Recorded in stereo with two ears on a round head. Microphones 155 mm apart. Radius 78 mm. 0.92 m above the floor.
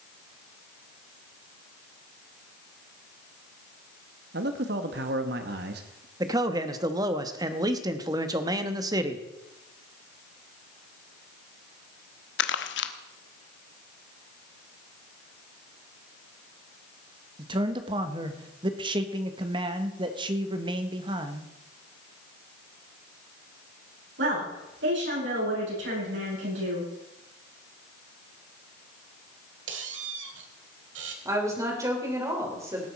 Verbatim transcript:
I looked with all the power of my eyes. The Kohen is the lowest and least influential man in the city. He turned upon her, lips shaping a command that she remain behind. Well, they shall know what a determined man can do. I was not joking at all, said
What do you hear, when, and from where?
4.3 s a man speaking: 65° right (ahead or behind), 1.2 m
6.2 s a man speaking: 20° right (ahead or behind), 1.1 m
12.4 s crumpling: 70° left (ahead or behind), 1.0 m
17.4 s a man speaking: 25° right (ahead or behind), 1.2 m
24.2 s a woman speaking: 75° right (ahead or behind), 8.5 m
29.7 s a squeak: 75° right (ahead or behind), 1.8 m
31.2 s a woman speaking: 20° right (ahead or behind), 3.5 m